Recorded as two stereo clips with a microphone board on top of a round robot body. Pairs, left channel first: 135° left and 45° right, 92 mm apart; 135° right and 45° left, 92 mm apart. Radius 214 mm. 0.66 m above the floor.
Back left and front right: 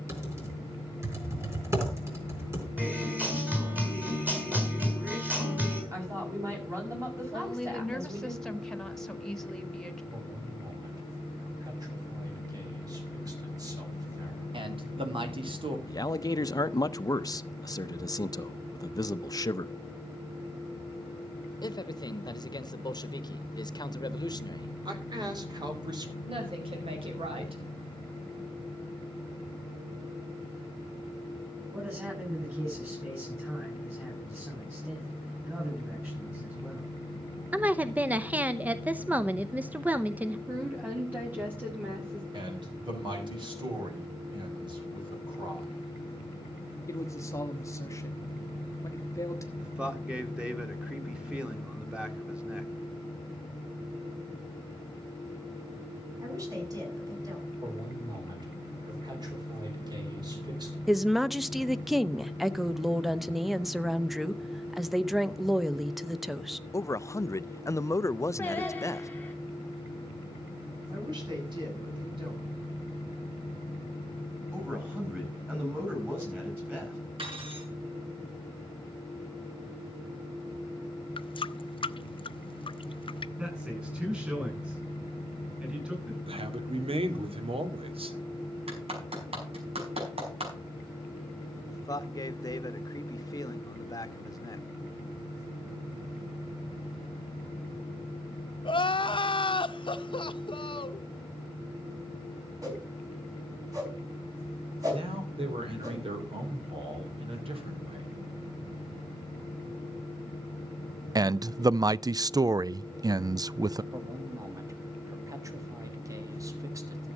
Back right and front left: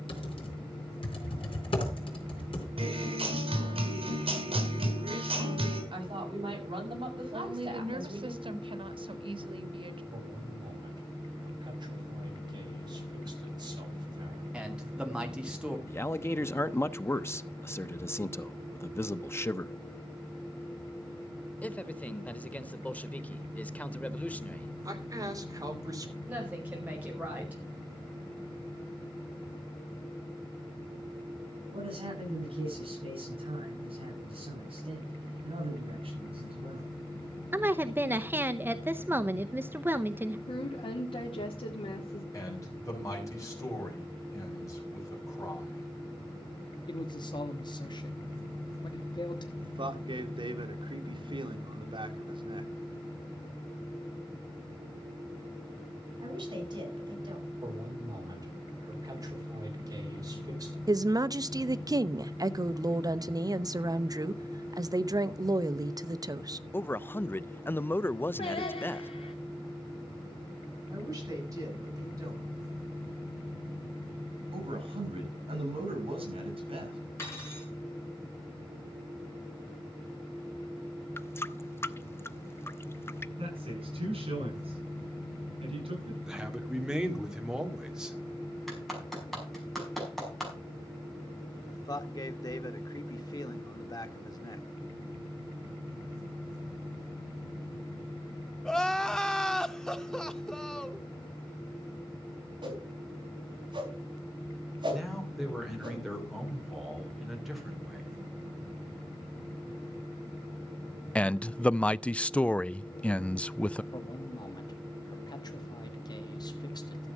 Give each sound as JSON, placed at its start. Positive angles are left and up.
{"t": 0.1, "sound": "typing on a keyboard", "azimuth_deg": -105, "distance_m": 4.0}
{"t": 2.8, "sound": "a guitar", "azimuth_deg": 25, "distance_m": 3.5}
{"t": 5.9, "sound": "a woman speaking", "azimuth_deg": 15, "distance_m": 5.5}
{"t": 7.3, "sound": "a woman speaking", "azimuth_deg": 50, "distance_m": 1.7}
{"t": 10.1, "sound": "a man speaking", "azimuth_deg": 5, "distance_m": 6.0}
{"t": 14.5, "sound": "a man speaking", "azimuth_deg": -35, "distance_m": 3.0}
{"t": 15.9, "sound": "a man speaking", "azimuth_deg": 170, "distance_m": 0.9}
{"t": 21.6, "sound": "a man speaking", "azimuth_deg": 155, "distance_m": 1.3}
{"t": 24.9, "sound": "a man speaking", "azimuth_deg": -5, "distance_m": 3.0}
{"t": 26.2, "sound": "a woman speaking", "azimuth_deg": -30, "distance_m": 5.5}
{"t": 31.7, "sound": "a man speaking", "azimuth_deg": 25, "distance_m": 7.5}
{"t": 37.5, "sound": "a woman speaking", "azimuth_deg": 5, "distance_m": 1.1}
{"t": 40.5, "sound": "a woman speaking", "azimuth_deg": -115, "distance_m": 1.9}
{"t": 42.3, "sound": "a man speaking", "azimuth_deg": -80, "distance_m": 5.0}
{"t": 46.9, "sound": "a man speaking", "azimuth_deg": -170, "distance_m": 1.2}
{"t": 49.6, "sound": "a man speaking", "azimuth_deg": 35, "distance_m": 2.0}
{"t": 56.2, "sound": "a woman speaking", "azimuth_deg": 5, "distance_m": 6.0}
{"t": 57.6, "sound": "a man speaking", "azimuth_deg": -5, "distance_m": 4.0}
{"t": 60.9, "sound": "a woman speaking", "azimuth_deg": 40, "distance_m": 0.9}
{"t": 66.7, "sound": "a man speaking", "azimuth_deg": 170, "distance_m": 0.5}
{"t": 68.4, "sound": "singing", "azimuth_deg": -155, "distance_m": 0.7}
{"t": 70.9, "sound": "a woman speaking", "azimuth_deg": -10, "distance_m": 7.0}
{"t": 74.5, "sound": "a man speaking", "azimuth_deg": 25, "distance_m": 7.5}
{"t": 77.2, "sound": "cutlery clinking", "azimuth_deg": -70, "distance_m": 5.5}
{"t": 81.2, "sound": "a running tap", "azimuth_deg": 160, "distance_m": 0.6}
{"t": 83.4, "sound": "a man speaking", "azimuth_deg": 30, "distance_m": 9.0}
{"t": 86.3, "sound": "a man speaking", "azimuth_deg": -40, "distance_m": 2.0}
{"t": 88.7, "sound": "a clap", "azimuth_deg": -45, "distance_m": 5.5}
{"t": 91.7, "sound": "a man speaking", "azimuth_deg": -175, "distance_m": 1.4}
{"t": 98.7, "sound": "crying", "azimuth_deg": 140, "distance_m": 0.9}
{"t": 102.6, "sound": "a whoosh", "azimuth_deg": 10, "distance_m": 4.5}
{"t": 104.9, "sound": "a man speaking", "azimuth_deg": -45, "distance_m": 4.0}
{"t": 111.2, "sound": "a man speaking", "azimuth_deg": -65, "distance_m": 0.5}
{"t": 113.9, "sound": "a man speaking", "azimuth_deg": -100, "distance_m": 1.8}